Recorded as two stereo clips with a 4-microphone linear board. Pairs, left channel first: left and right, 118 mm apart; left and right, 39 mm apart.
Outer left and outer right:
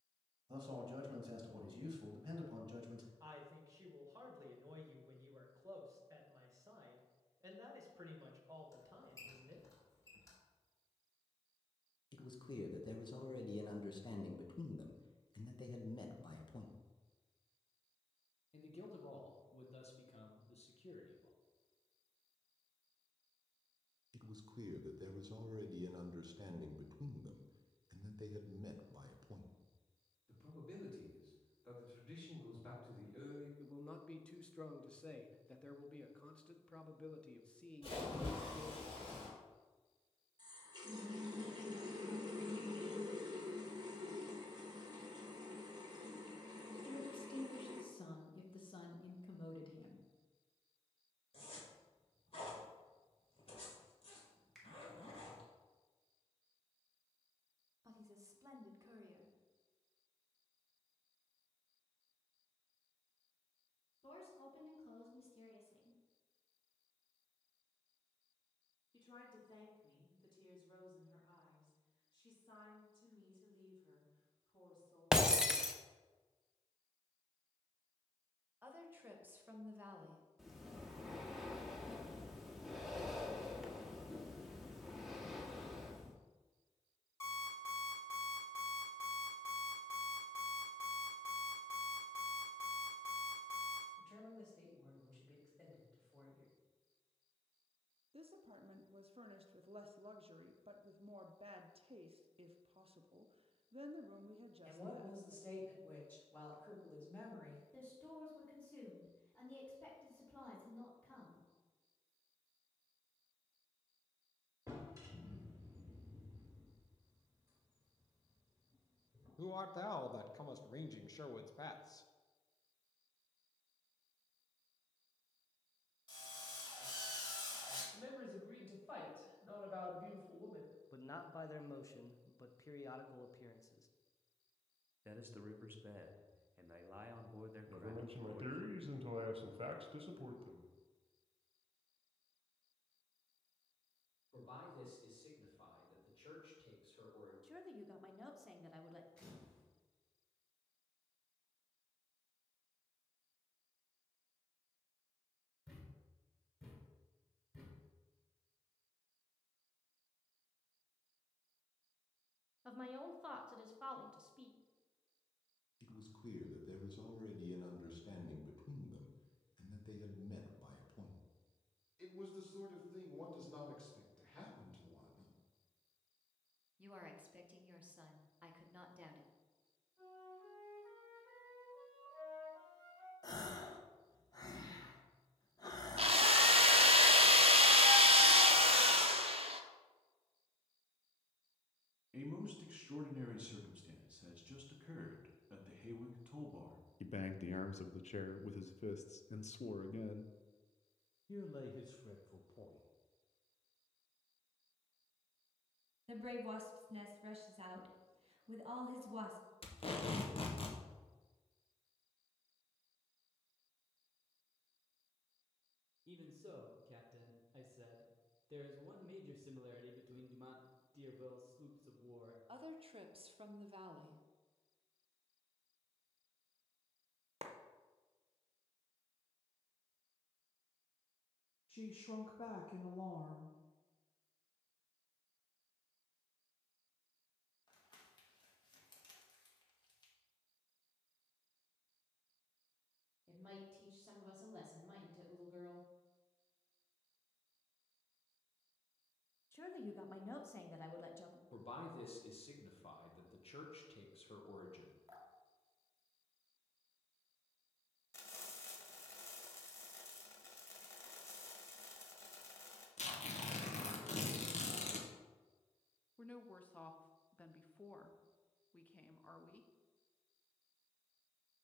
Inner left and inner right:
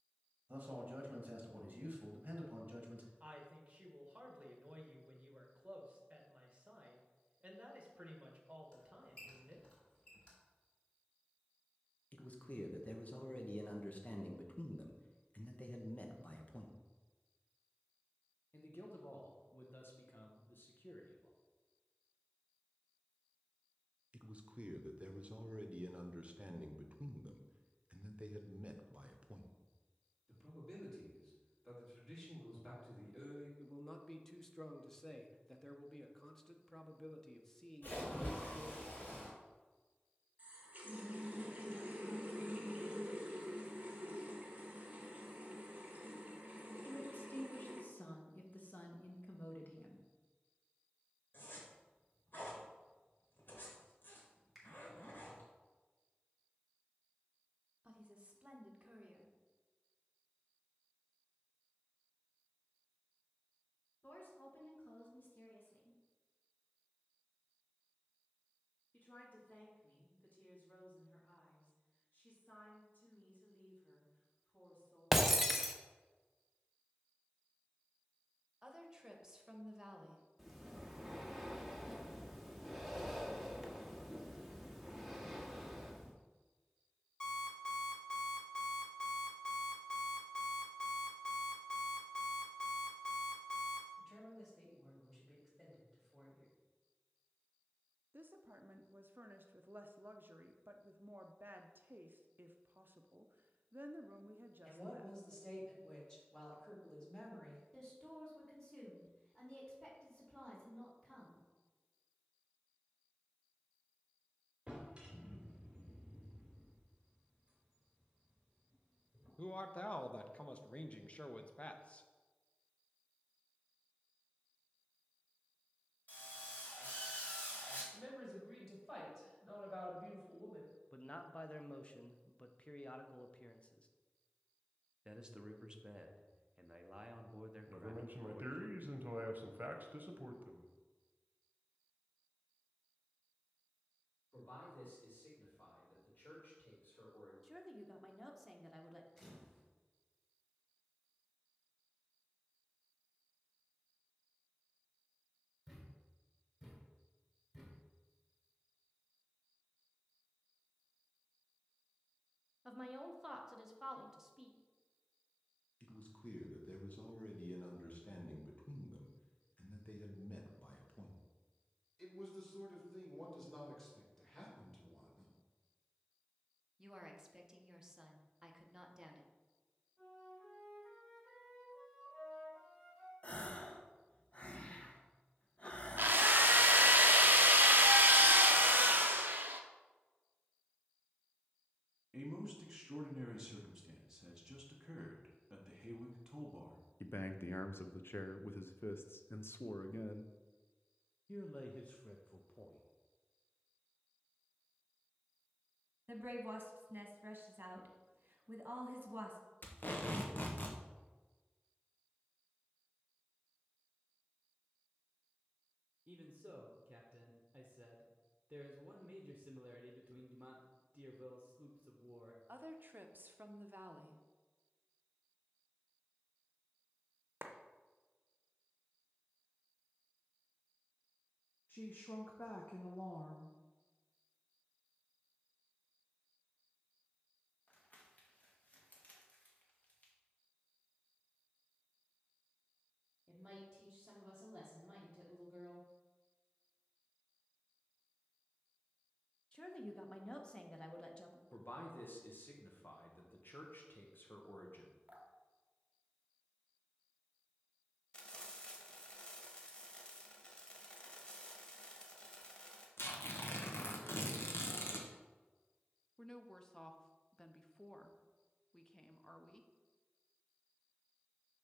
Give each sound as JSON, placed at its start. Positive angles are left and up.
{"t": 0.5, "sound": "a man speaking", "side_deg": -35, "distance_m": 1.4}
{"t": 3.2, "sound": "a woman speaking", "side_deg": -25, "distance_m": 1.4}
{"t": 8.7, "sound": "a squeak", "side_deg": 30, "distance_m": 3.0}
{"t": 12.1, "sound": "a man speaking", "side_deg": 40, "distance_m": 1.0}
{"t": 18.5, "sound": "a man speaking", "side_deg": 65, "distance_m": 1.0}
{"t": 24.1, "sound": "a man speaking", "side_deg": -35, "distance_m": 0.7}
{"t": 30.3, "sound": "a man speaking", "side_deg": 10, "distance_m": 3.0}
{"t": 33.6, "sound": "a man speaking", "side_deg": 10, "distance_m": 0.8}
{"t": 37.8, "sound": "a splash", "side_deg": 50, "distance_m": 3.5}
{"t": 40.4, "sound": "a running tap", "side_deg": -35, "distance_m": 1.0}
{"t": 46.8, "sound": "a woman speaking", "side_deg": 45, "distance_m": 1.3}
{"t": 51.3, "sound": "a zipper", "side_deg": 55, "distance_m": 2.5}
{"t": 54.5, "sound": "a finger snap", "side_deg": 0, "distance_m": 1.8}
{"t": 57.8, "sound": "a woman speaking", "side_deg": -25, "distance_m": 1.1}
{"t": 64.0, "sound": "a woman speaking", "side_deg": 60, "distance_m": 1.7}
{"t": 68.9, "sound": "a woman speaking", "side_deg": 40, "distance_m": 2.0}
{"t": 75.1, "sound": "breaking glass", "side_deg": -5, "distance_m": 0.6}
{"t": 78.6, "sound": "a woman speaking", "side_deg": -15, "distance_m": 1.1}
{"t": 80.4, "sound": "breathing", "side_deg": 0, "distance_m": 0.9}
{"t": 87.2, "sound": "an alarm clock", "side_deg": 25, "distance_m": 2.5}
{"t": 94.0, "sound": "a man speaking", "side_deg": 5, "distance_m": 2.0}
{"t": 98.1, "sound": "a woman speaking", "side_deg": -55, "distance_m": 0.5}
{"t": 104.6, "sound": "a woman speaking", "side_deg": 15, "distance_m": 2.0}
{"t": 107.7, "sound": "a woman speaking", "side_deg": 15, "distance_m": 3.5}
{"t": 114.7, "sound": "a drawer", "side_deg": -25, "distance_m": 3.0}
{"t": 119.4, "sound": "a man speaking", "side_deg": 30, "distance_m": 0.5}
{"t": 126.1, "sound": "a drill", "side_deg": 40, "distance_m": 3.5}
{"t": 127.9, "sound": "a woman speaking", "side_deg": 10, "distance_m": 3.0}
{"t": 130.9, "sound": "a man speaking", "side_deg": 25, "distance_m": 0.6}
{"t": 135.1, "sound": "a man speaking", "side_deg": -15, "distance_m": 0.7}
{"t": 137.7, "sound": "a man speaking", "side_deg": -50, "distance_m": 0.8}
{"t": 144.3, "sound": "a man speaking", "side_deg": 50, "distance_m": 3.5}
{"t": 147.4, "sound": "a woman speaking", "side_deg": -5, "distance_m": 1.0}
{"t": 149.2, "sound": "a camera shutter", "side_deg": 10, "distance_m": 1.7}
{"t": 155.7, "sound": "a thud", "side_deg": 5, "distance_m": 2.0}
{"t": 162.7, "sound": "a woman speaking", "side_deg": -10, "distance_m": 0.9}
{"t": 165.8, "sound": "a man speaking", "side_deg": 40, "distance_m": 1.3}
{"t": 172.0, "sound": "a man speaking", "side_deg": 5, "distance_m": 1.9}
{"t": 176.8, "sound": "a woman speaking", "side_deg": -10, "distance_m": 0.9}
{"t": 180.0, "sound": "a flute", "side_deg": 5, "distance_m": 3.0}
{"t": 183.2, "sound": "a gasp", "side_deg": 30, "distance_m": 0.7}
{"t": 186.0, "sound": "a drill", "side_deg": -55, "distance_m": 0.6}
{"t": 192.1, "sound": "a man speaking", "side_deg": -10, "distance_m": 0.9}
{"t": 197.0, "sound": "a man speaking", "side_deg": 70, "distance_m": 0.5}
{"t": 201.3, "sound": "a man speaking", "side_deg": 35, "distance_m": 0.5}
{"t": 206.1, "sound": "a woman speaking", "side_deg": -55, "distance_m": 1.1}
{"t": 209.6, "sound": "tape being pulled", "side_deg": 55, "distance_m": 0.9}
{"t": 216.1, "sound": "a man speaking", "side_deg": -30, "distance_m": 0.8}
{"t": 222.5, "sound": "a woman speaking", "side_deg": -50, "distance_m": 0.6}
{"t": 227.4, "sound": "a clap", "side_deg": -65, "distance_m": 0.7}
{"t": 231.7, "sound": "a woman speaking", "side_deg": 50, "distance_m": 0.7}
{"t": 237.7, "sound": "crumpling", "side_deg": 35, "distance_m": 1.4}
{"t": 243.3, "sound": "a woman speaking", "side_deg": -15, "distance_m": 1.3}
{"t": 249.5, "sound": "a woman speaking", "side_deg": 20, "distance_m": 0.8}
{"t": 251.5, "sound": "a man speaking", "side_deg": 55, "distance_m": 1.0}
{"t": 255.1, "sound": "dripping", "side_deg": -30, "distance_m": 1.0}
{"t": 258.1, "sound": "frying", "side_deg": 25, "distance_m": 1.3}
{"t": 263.0, "sound": "tearing paper", "side_deg": 75, "distance_m": 0.9}
{"t": 266.2, "sound": "a woman speaking", "side_deg": 10, "distance_m": 0.6}